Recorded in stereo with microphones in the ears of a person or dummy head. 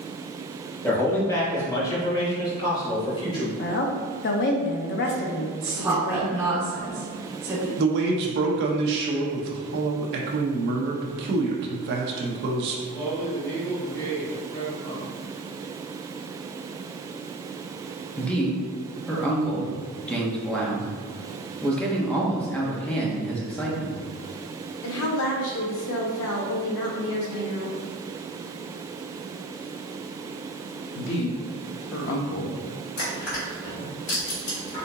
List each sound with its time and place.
0.8 s a man speaking: 10° left (ahead or behind), 1.2 m; by 3.5 s 25° left (ahead or behind), 2.5 m
3.6 s a woman speaking: 45° left (ahead or behind), 0.6 m
5.6 s a woman speaking: 5° right (ahead or behind), 0.6 m
7.8 s a man speaking: 60° right (ahead or behind), 0.9 m
12.9 s a man speaking: 10° left (ahead or behind), 1.4 m
18.2 s a man speaking: 5° left (ahead or behind), 1.0 m
24.8 s a woman speaking: 65° left (ahead or behind), 1.2 m
30.9 s a man speaking: 60° left (ahead or behind), 0.8 m
33.0 s crushing: 55° left (ahead or behind), 1.9 m